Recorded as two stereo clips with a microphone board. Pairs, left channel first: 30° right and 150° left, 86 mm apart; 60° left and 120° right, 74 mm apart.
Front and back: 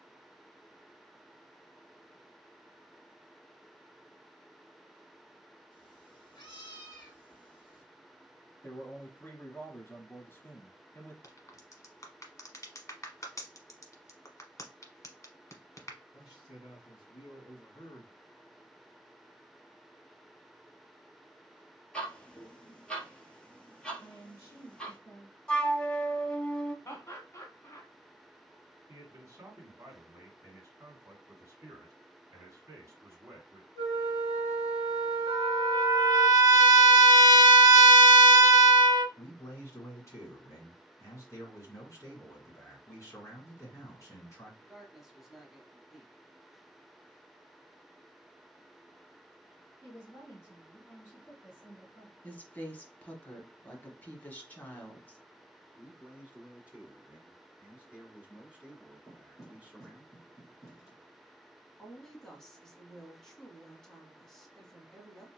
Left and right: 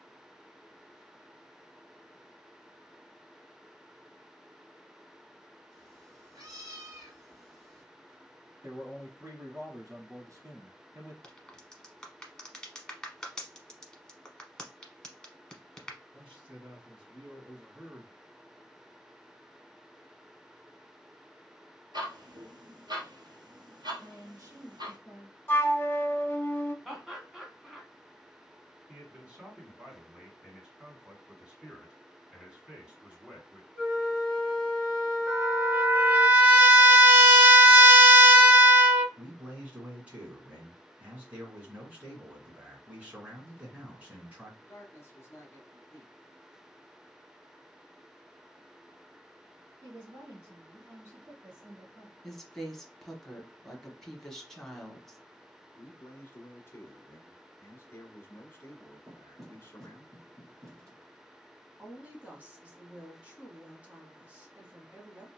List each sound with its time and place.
5.7 s a cat meowing: 80° right, 2.5 m
8.6 s a man speaking: 85° right, 1.9 m
11.2 s a crack: 20° right, 1.0 m
16.1 s a man speaking: 60° right, 2.5 m
21.9 s ticking: 110° right, 1.1 m
24.0 s a woman speaking: 80° right, 3 m
25.5 s a flute: 35° left, 0.7 m
26.9 s laughter: 40° right, 1.1 m
28.9 s a man speaking: 175° left, 2.0 m
33.8 s a flute: 70° right, 2.5 m
35.3 s a trumpet: straight behind, 1.1 m
39.2 s a man speaking: 65° right, 2 m
44.6 s a man speaking: 70° left, 1.1 m
49.8 s a woman speaking: 80° right, 2 m
52.2 s a woman speaking: 20° right, 1.0 m
55.8 s a man speaking: 85° left, 1.1 m
59.1 s knocking: 80° right, 2.5 m
61.8 s a woman speaking: 100° right, 1.5 m